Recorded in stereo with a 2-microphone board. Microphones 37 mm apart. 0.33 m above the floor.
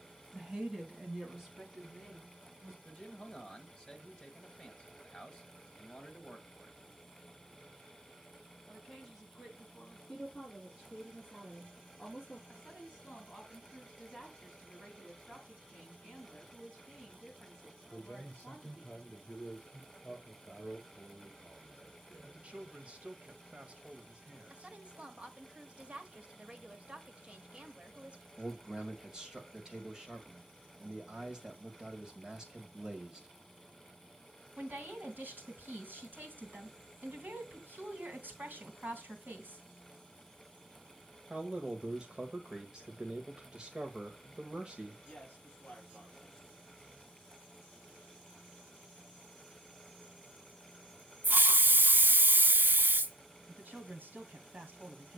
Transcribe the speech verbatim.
the hated and yet respected name. But Jim hung on, said he'd taken a fancy to the house and wanted to work for it. On occasions he quit before. Peter Pavlovich created a salary. Almost a sudden slump often proves disastrous to the regular stock exchange gambler who is paying differences. For the second time, the hero picked up a barrel full of the children still kept fast hold of his hands. A sudden slump often proves disastrous to the regular stock exchange gambler who is... Old Gremlick had struck the table sharply, and the eyes that looked out of his mask had blazed. When Diana dished the peas, she tasted them, and a very peculiar expression crossed her face. How little those clever Greeks had been able to discover the mercy. Yes, the Squire's daughter. The children still kept fast hold of his hands.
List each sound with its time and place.
0.3 s a woman speaking: 15° right (ahead or behind), 2 m; by 2.8 s centre (ahead or behind), 3.5 m
2.9 s a man speaking: 20° left (ahead or behind), 1.2 m
8.7 s a woman speaking: centre (ahead or behind), 2.5 m
10.1 s a woman speaking: 15° left (ahead or behind), 4 m
12.5 s a woman speaking: 10° left (ahead or behind), 3 m
17.9 s a man speaking: 20° left (ahead or behind), 6 m
22.2 s a man speaking: 35° right (ahead or behind), 1.4 m
24.5 s a woman speaking: 35° right (ahead or behind), 1.2 m
28.4 s a man speaking: 20° right (ahead or behind), 1.9 m
34.6 s a woman speaking: 60° right (ahead or behind), 2.5 m
41.3 s a man speaking: 25° right (ahead or behind), 1.2 m
45.0 s a man speaking: 30° left (ahead or behind), 6.5 m
51.2 s a hiss: 70° right (ahead or behind), 0.5 m
53.5 s a man speaking: 60° right (ahead or behind), 1.6 m